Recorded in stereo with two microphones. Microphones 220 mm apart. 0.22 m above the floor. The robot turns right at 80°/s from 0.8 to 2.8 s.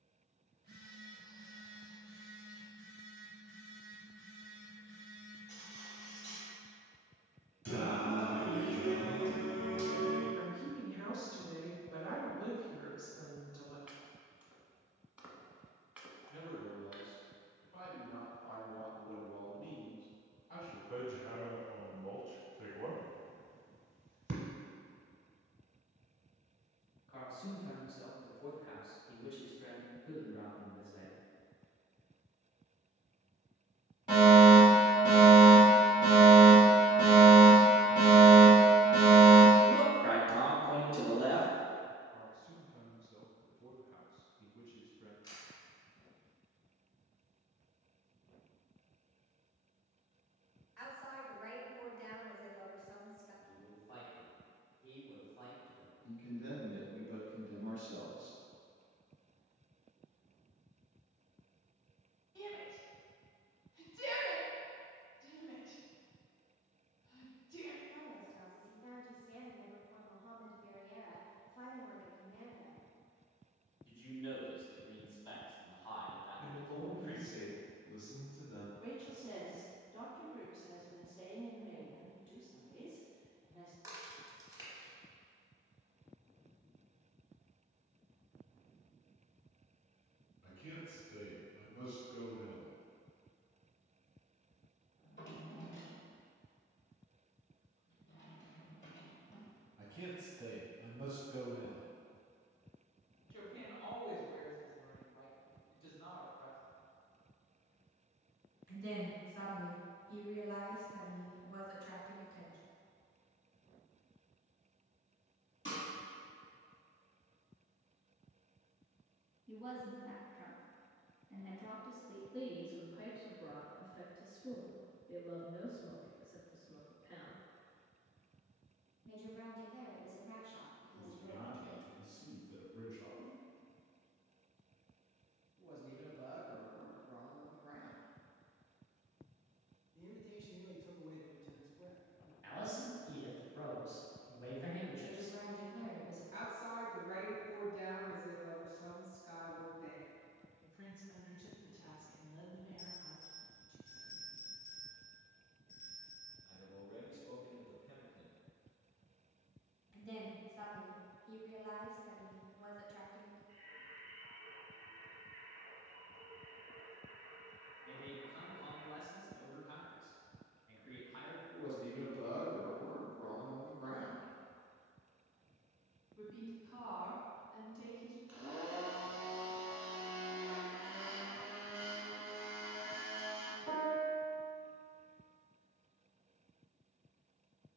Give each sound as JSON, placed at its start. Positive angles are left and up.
{"t": 0.5, "sound": "a phone buzzing", "azimuth_deg": -115, "distance_m": 0.9}
{"t": 5.5, "sound": "cutlery clinking", "side_deg": 30, "distance_m": 0.9}
{"t": 7.7, "sound": "singing", "side_deg": 5, "distance_m": 1.3}
{"t": 10.4, "sound": "a woman speaking", "side_deg": 40, "distance_m": 1.5}
{"t": 13.9, "sound": "chopping", "side_deg": -5, "distance_m": 0.6}
{"t": 16.3, "sound": "a man speaking", "side_deg": 40, "distance_m": 1.8}
{"t": 20.9, "sound": "hammering", "side_deg": -35, "distance_m": 0.8}
{"t": 27.1, "sound": "a man speaking", "side_deg": 25, "distance_m": 1.3}
{"t": 34.1, "sound": "a fire alarm", "side_deg": 20, "distance_m": 1.9}
{"t": 39.7, "sound": "a man speaking", "side_deg": 45, "distance_m": 1.4}
{"t": 42.1, "sound": "a man speaking", "side_deg": -15, "distance_m": 1.3}
{"t": 45.2, "sound": "a camera shutter", "side_deg": 20, "distance_m": 1.0}
{"t": 50.8, "sound": "a woman speaking", "side_deg": 0, "distance_m": 1.0}
{"t": 53.4, "sound": "a man speaking", "side_deg": 20, "distance_m": 1.2}
{"t": 56.0, "sound": "a man speaking", "side_deg": 40, "distance_m": 1.6}
{"t": 62.4, "sound": "a shout", "side_deg": 20, "distance_m": 1.0}
{"t": 67.8, "sound": "a woman speaking", "side_deg": 40, "distance_m": 1.3}
{"t": 73.9, "sound": "a man speaking", "side_deg": 25, "distance_m": 1.0}
{"t": 76.4, "sound": "a man speaking", "side_deg": 20, "distance_m": 1.4}
{"t": 78.8, "sound": "a woman speaking", "side_deg": 35, "distance_m": 1.7}
{"t": 83.8, "sound": "a crack", "side_deg": -15, "distance_m": 0.8}
{"t": 90.4, "sound": "a man speaking", "side_deg": 35, "distance_m": 1.5}
{"t": 95.0, "sound": "a drawer", "side_deg": 55, "distance_m": 1.2}
{"t": 99.8, "sound": "a man speaking", "side_deg": -20, "distance_m": 1.1}
{"t": 103.3, "sound": "a woman speaking", "side_deg": 25, "distance_m": 1.9}
{"t": 108.7, "sound": "a woman speaking", "side_deg": 40, "distance_m": 1.9}
{"t": 115.7, "sound": "a snare drum", "side_deg": 60, "distance_m": 1.9}
{"t": 119.5, "sound": "a woman speaking", "side_deg": 0, "distance_m": 1.7}
{"t": 122.3, "sound": "a woman speaking", "side_deg": 20, "distance_m": 1.4}
{"t": 129.1, "sound": "a woman speaking", "side_deg": 20, "distance_m": 1.9}
{"t": 130.9, "sound": "a man speaking", "side_deg": 20, "distance_m": 1.9}
{"t": 133.2, "sound": "a giggle", "side_deg": 40, "distance_m": 0.9}
{"t": 135.6, "sound": "a man speaking", "side_deg": -15, "distance_m": 0.9}
{"t": 139.9, "sound": "a man speaking", "side_deg": 20, "distance_m": 1.5}
{"t": 142.4, "sound": "a man speaking", "side_deg": 10, "distance_m": 1.4}
{"t": 145.0, "sound": "a woman speaking", "side_deg": 40, "distance_m": 1.5}
{"t": 146.3, "sound": "a woman speaking", "side_deg": 35, "distance_m": 1.7}
{"t": 150.6, "sound": "a woman speaking", "side_deg": 35, "distance_m": 1.2}
{"t": 152.8, "sound": "a bell", "side_deg": 5, "distance_m": 0.9}
{"t": 156.4, "sound": "a man speaking", "side_deg": 30, "distance_m": 1.6}
{"t": 159.9, "sound": "a woman speaking", "side_deg": 0, "distance_m": 1.0}
{"t": 163.5, "sound": "singing", "side_deg": 30, "distance_m": 1.2}
{"t": 167.8, "sound": "a man speaking", "side_deg": 30, "distance_m": 1.9}
{"t": 171.5, "sound": "a man speaking", "side_deg": 30, "distance_m": 1.2}
{"t": 176.2, "sound": "a woman speaking", "side_deg": -5, "distance_m": 1.4}
{"t": 178.3, "sound": "a blender", "side_deg": -10, "distance_m": 0.9}
{"t": 183.7, "sound": "a piano", "side_deg": 30, "distance_m": 1.0}